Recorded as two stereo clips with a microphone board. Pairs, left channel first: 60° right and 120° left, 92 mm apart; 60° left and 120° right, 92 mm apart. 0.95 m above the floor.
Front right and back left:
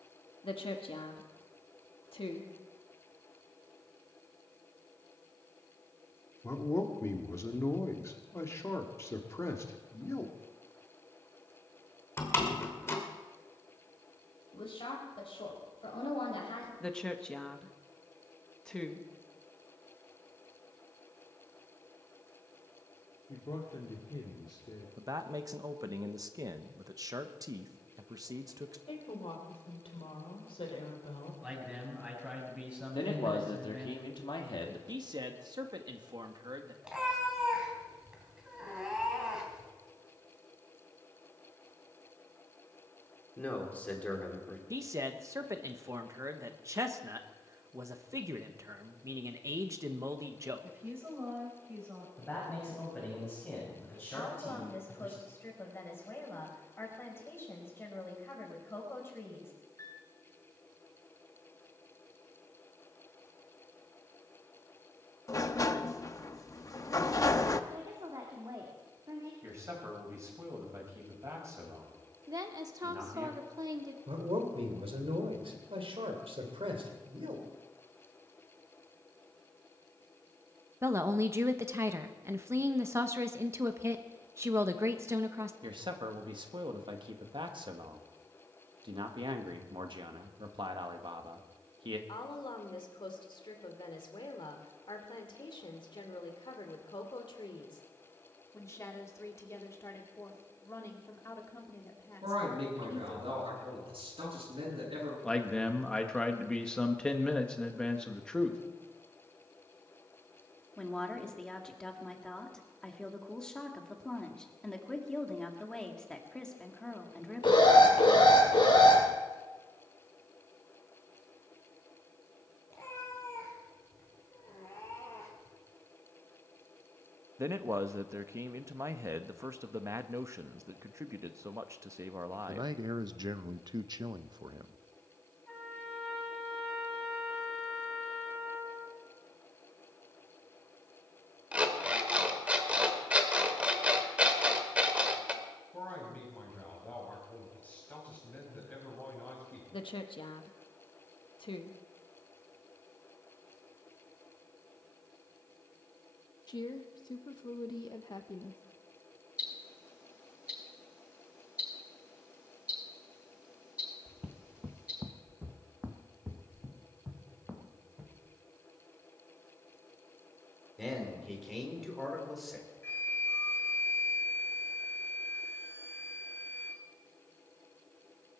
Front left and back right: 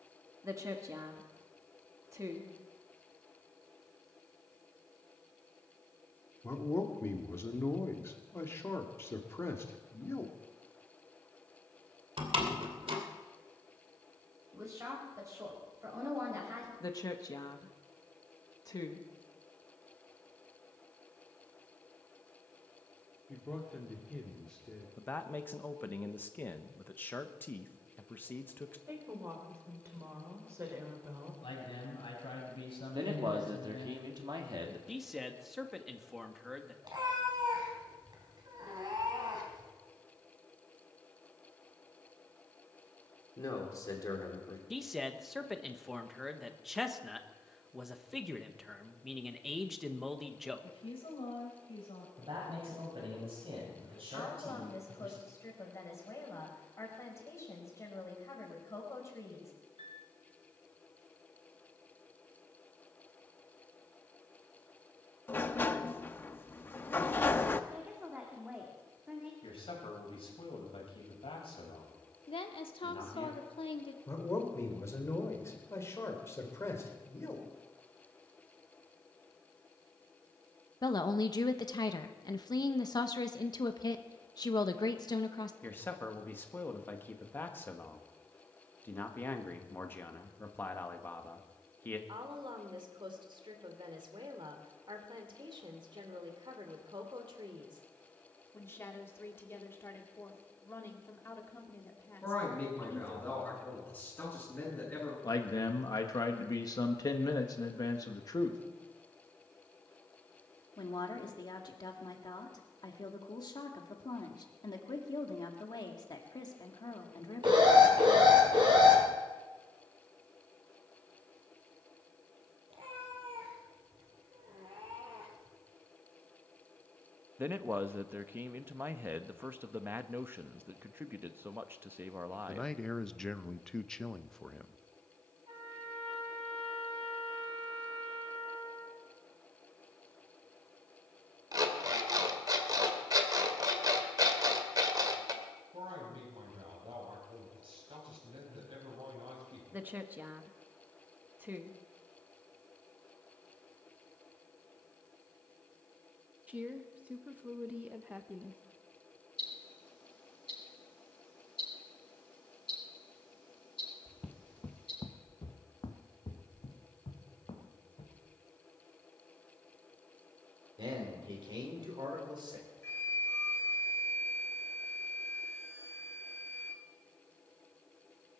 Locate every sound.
0.4 s a woman speaking: 65° right, 1.5 m
6.4 s a man speaking: straight ahead, 1.7 m
12.2 s a door slam: 125° right, 2.5 m
14.5 s a woman speaking: 65° right, 4 m
16.8 s a woman speaking: 20° left, 1.2 m
23.3 s a man speaking: 20° right, 1.8 m
25.0 s a man speaking: 120° left, 1.0 m
28.9 s a woman speaking: 60° right, 3.5 m
31.4 s a man speaking: 45° left, 6.5 m
32.9 s a man speaking: 85° right, 2 m
34.9 s a man speaking: 155° left, 1.4 m
36.8 s a cat meowing: 160° right, 3.5 m
43.4 s a man speaking: 10° left, 3 m
44.7 s a man speaking: 155° left, 1.2 m
50.6 s a woman speaking: 55° left, 5.5 m
52.2 s a man speaking: 140° right, 7 m
54.1 s a woman speaking: 5° left, 4.5 m
59.8 s a piano: 115° right, 5 m
65.3 s a sliding door: 10° right, 0.8 m
67.7 s a woman speaking: 165° left, 2 m
69.4 s a man speaking: 65° left, 6 m
72.3 s a woman speaking: 70° left, 1.7 m
74.1 s a man speaking: 120° left, 3 m
80.8 s a woman speaking: 75° left, 1.1 m
85.6 s a man speaking: 125° left, 1.5 m
92.1 s a woman speaking: 90° right, 2.5 m
98.5 s a woman speaking: 5° right, 2 m
102.2 s a man speaking: 135° left, 8.5 m
105.2 s a man speaking: 20° left, 1.4 m
110.8 s a woman speaking: 20° left, 2 m
117.4 s an alarm: 90° right, 5 m
122.7 s a cat meowing: 120° right, 3 m
127.4 s a man speaking: 175° left, 0.8 m
132.5 s a man speaking: 140° left, 0.6 m
135.5 s a trumpet: 140° right, 5 m
141.5 s an alarm clock: 165° right, 1.8 m
145.7 s a man speaking: 135° right, 6 m
149.7 s a woman speaking: 55° right, 1.2 m
156.5 s a woman speaking: 50° right, 0.9 m
159.4 s ticking: 45° left, 7 m
164.1 s footsteps: 175° right, 1.0 m; by 168.3 s 40° left, 3.5 m
170.8 s a man speaking: 150° right, 4 m
172.8 s a flute: straight ahead, 1.6 m